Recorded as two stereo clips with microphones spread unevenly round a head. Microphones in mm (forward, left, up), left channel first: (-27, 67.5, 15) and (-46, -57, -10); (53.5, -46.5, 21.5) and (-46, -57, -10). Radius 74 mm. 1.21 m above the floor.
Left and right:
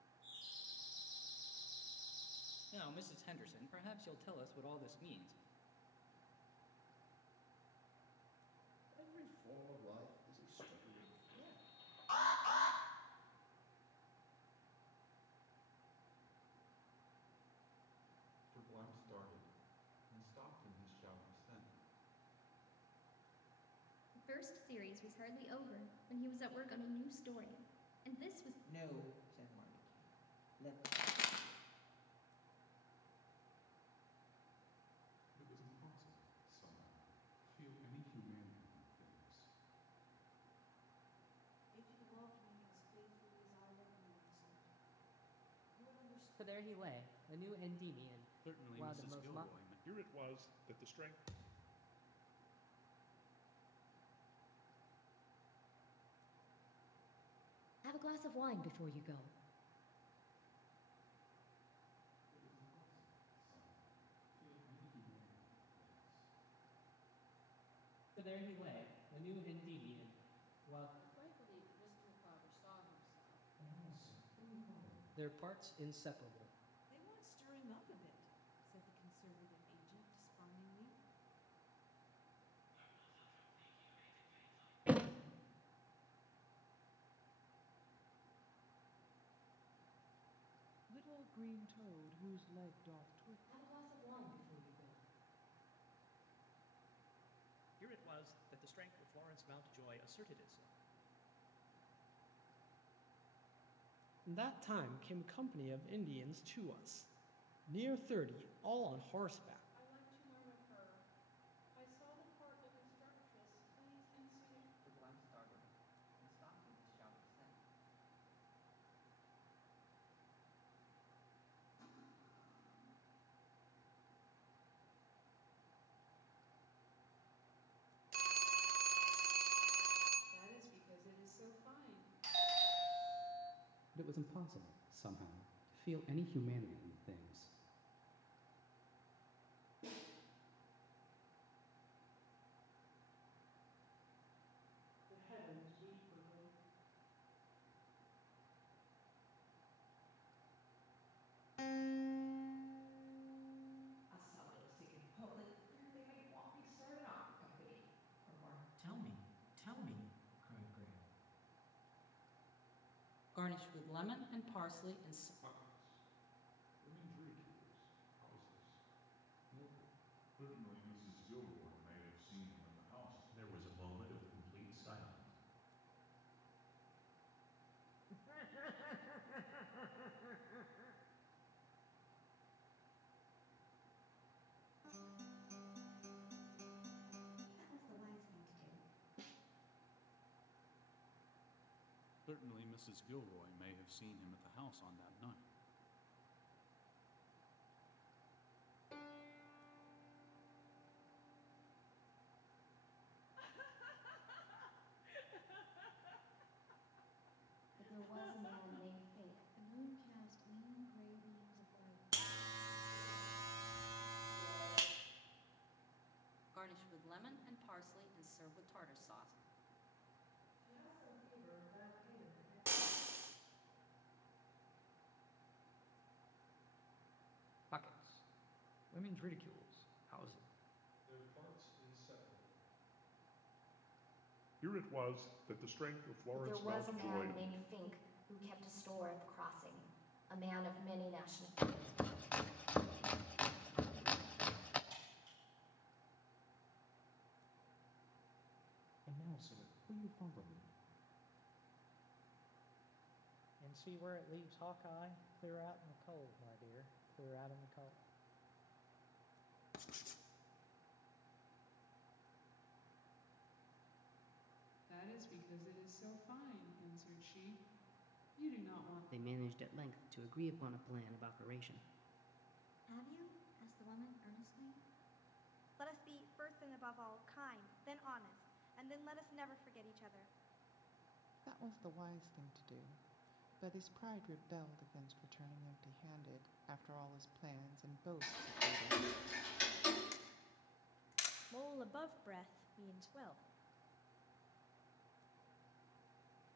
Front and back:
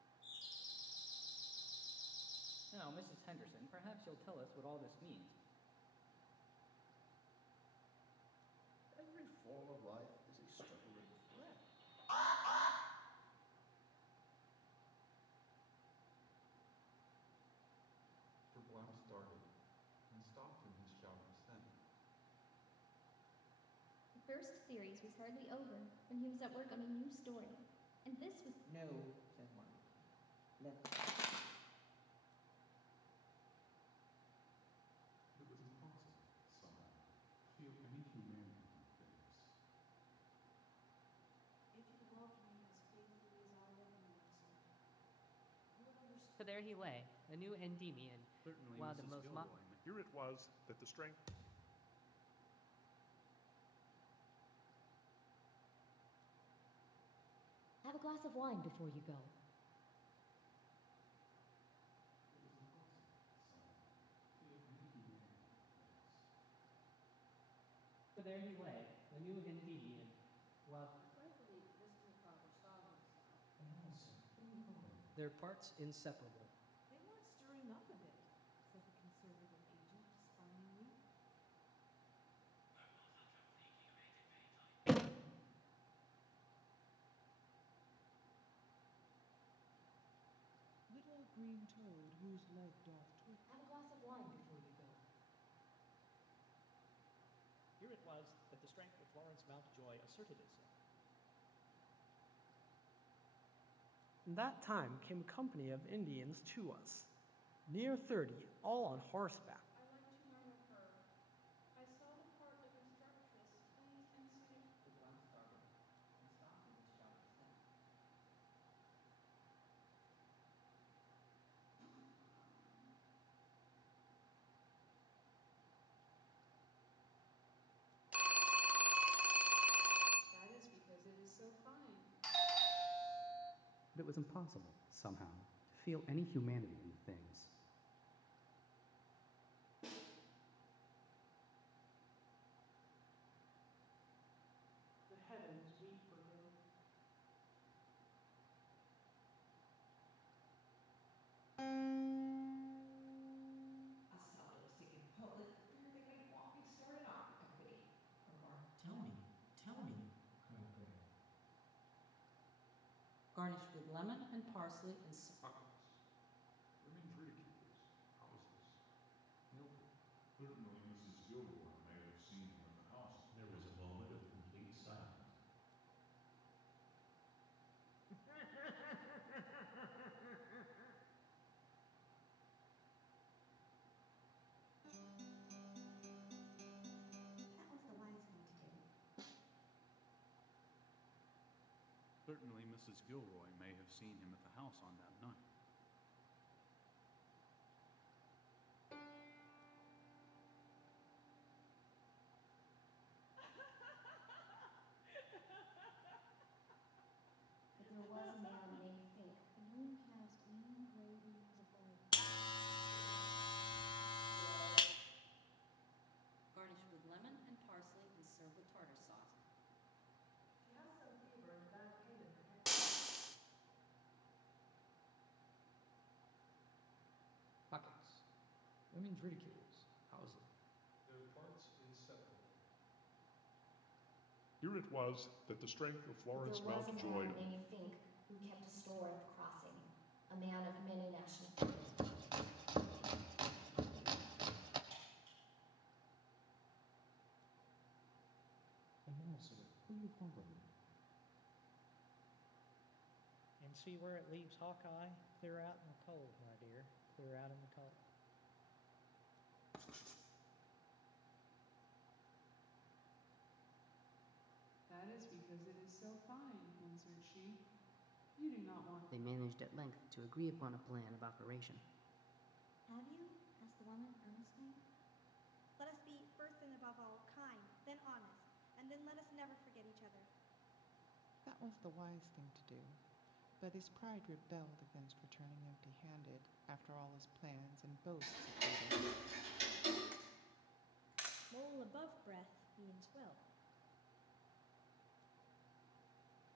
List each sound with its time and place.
0.2 s a doorbell: 40° right, 7.5 m
2.7 s a man speaking: 105° left, 1.1 m
8.9 s a man speaking: 105° right, 2.5 m
10.6 s a squeak: 120° left, 1.7 m
12.1 s an alarm: 45° left, 3.5 m
18.5 s a man speaking: 130° right, 3.5 m
24.1 s a woman speaking: 70° left, 1.7 m
28.6 s a woman speaking: 105° left, 2.5 m
30.8 s a pop: 80° left, 1.4 m
35.4 s a man speaking: 55° left, 5 m
41.7 s a woman speaking: 15° left, 4.5 m
46.4 s a man speaking: 90° right, 0.7 m
48.5 s a man speaking: 115° left, 1.1 m
49.9 s a man speaking: 55° right, 0.7 m
51.3 s a thud: 140° right, 0.9 m
57.8 s a woman speaking: 65° left, 0.9 m
62.3 s a man speaking: 15° right, 10 m
68.2 s a man speaking: 95° left, 4.5 m
71.0 s a woman speaking: 110° left, 1.9 m
73.6 s a man speaking: 45° right, 7 m
75.2 s a man speaking: 140° right, 0.8 m
76.9 s a woman speaking: 110° left, 1.6 m
82.7 s whispering: 60° right, 7.5 m
84.9 s a thud: 10° right, 0.5 m
90.9 s a woman speaking: straight behind, 0.6 m
93.5 s a woman speaking: 100° right, 5.5 m
97.8 s a man speaking: 65° left, 1.1 m
104.3 s a man speaking: 110° right, 0.7 m
109.7 s a woman speaking: 20° left, 6 m
114.8 s a man speaking: 170° right, 7.5 m
121.8 s cutlery clinking: 140° left, 4 m
128.1 s a phone ringing: 95° right, 0.7 m
130.3 s a woman speaking: 125° right, 4 m
132.2 s a doorbell: 85° right, 2.5 m
133.9 s a man speaking: 65° right, 0.7 m
139.8 s a snare drum: 90° right, 9 m
145.1 s a woman speaking: 85° right, 4.5 m
151.6 s a guitar: 75° left, 1.5 m
154.1 s a woman speaking: 15° right, 8.5 m
158.8 s a man speaking: 175° right, 7 m
163.3 s a woman speaking: 130° left, 1.6 m
165.4 s a man speaking: 50° right, 3.5 m
170.4 s a man speaking: 5° right, 5 m
173.3 s a man speaking: 165° right, 5.5 m
178.1 s laughter: 10° left, 1.4 m
184.8 s a guitar: 170° right, 1.7 m
187.6 s a woman speaking: 115° right, 8 m
189.2 s a snare drum: 120° right, 1.0 m
192.3 s a man speaking: 105° left, 0.7 m
198.9 s a piano: 25° left, 1.0 m
203.4 s laughter: 55° left, 1.0 m
207.8 s a woman speaking: 10° left, 3 m
209.6 s a woman speaking: 75° left, 2 m
212.1 s a buzzer: 30° right, 0.7 m
216.5 s a woman speaking: 165° left, 1.9 m
220.6 s a woman speaking: 70° right, 6.5 m
222.7 s frying: 30° right, 0.8 m
227.7 s a man speaking: 165° left, 1.2 m
231.1 s a man speaking: 40° right, 7 m
234.6 s a man speaking: 30° right, 1.0 m
236.3 s a woman speaking: 175° right, 6 m
241.6 s chopping: 140° left, 0.6 m
244.9 s breaking glass: 150° right, 7 m
249.1 s a man speaking: straight behind, 1.2 m
253.6 s a man speaking: 15° left, 0.7 m
259.7 s writing: 90° left, 0.9 m
264.9 s a woman speaking: 75° left, 3 m
269.1 s a man speaking: 125° right, 0.7 m
272.9 s a woman speaking: 60° left, 1.6 m
275.8 s a woman speaking: straight behind, 1.0 m
281.5 s a woman speaking: 150° right, 0.6 m
288.2 s ticking: 160° left, 2.5 m
290.1 s a camera shutter: 100° left, 1.4 m
291.5 s a woman speaking: 175° left, 0.7 m